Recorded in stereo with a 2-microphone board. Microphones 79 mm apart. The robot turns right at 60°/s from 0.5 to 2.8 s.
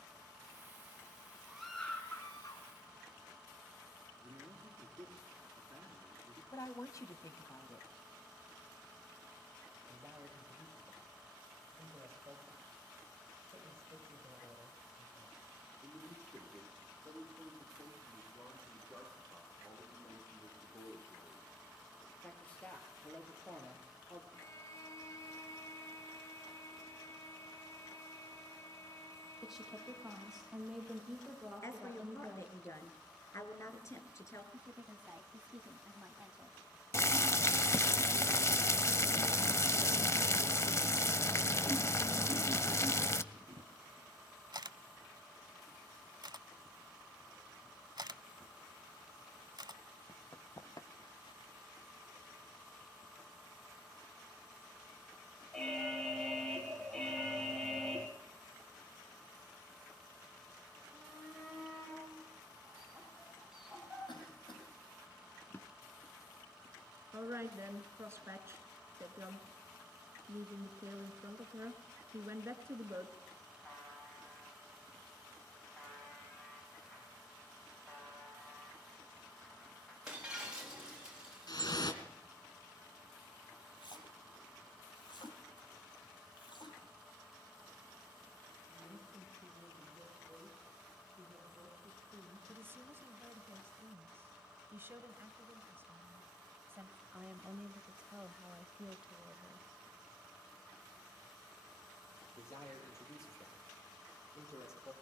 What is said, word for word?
But I want you to think about it. And now we can think about it. Think of focus. Put your scriptures in order. In the new scriptures, seven things essentially is going to be justified. All the information is the goal of the Check the staff below the corner. Okay. But she kept her promise and made them eat the broth. As for your part that you done, I will not attempt to tell people the insight in speaking of my answer. Alright then, Crosspatch, said John, moving the tail in front of her. He went back to the boat. To the series and heard against things, you showed an active interest in her. Except I am unable to tell how I feel toward her. Desire introduces that. Interest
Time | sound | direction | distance
1.5 | a scream | 10° right | 3.5 m
4.2 | a man speaking | 25° right (ahead or behind) | 4.5 m
6.5 | a woman speaking | 50° left (ahead or behind) | 1.4 m
9.9 | a man speaking | 30° right (ahead or behind) | 6.5 m
15.8 | a man speaking | 25° left (ahead or behind) | 8.5 m
22.2 | a man speaking | 15° left (ahead or behind) | 6 m
24.3 | a violin | 40° left (ahead or behind) | 6 m
29.4 | a woman speaking | 5° right (ahead or behind) | 9.5 m
31.6 | a woman speaking | 40° left (ahead or behind) | 5 m
34.5 | a woman speaking | 20° right (ahead or behind) | 1.7 m
36.9 | boiling | 40° left (ahead or behind) | 1.0 m
43.3 | a camera shutter | 65° right (ahead or behind) | 0.9 m
50.1 | running footsteps | 30° left (ahead or behind) | 2.5 m
55.5 | an alarm | 5° left (ahead or behind) | 3.5 m
60.9 | a shout | 5° right (ahead or behind) | 10 m
64.1 | a cough | 80° left | 9.5 m
65.5 | a drawer | 30° left (ahead or behind) | 1.2 m
67.1 | a woman speaking | 35° right (ahead or behind) | 3 m
73.6 | a buzzer | 10° left (ahead or behind) | 8 m
80.1 | breaking glass | 10° right (ahead or behind) | 9.5 m
81.5 | dripping | 60° left (ahead or behind) | 3 m
83.8 | a splash | 85° left | 6 m
88.7 | a woman speaking | 5° right (ahead or behind) | 9 m
92.5 | a woman speaking | 30° right (ahead or behind) | 1.7 m
97.1 | a woman speaking | 15° right (ahead or behind) | 1.0 m
102.4 | a man speaking | 35° left (ahead or behind) | 7 m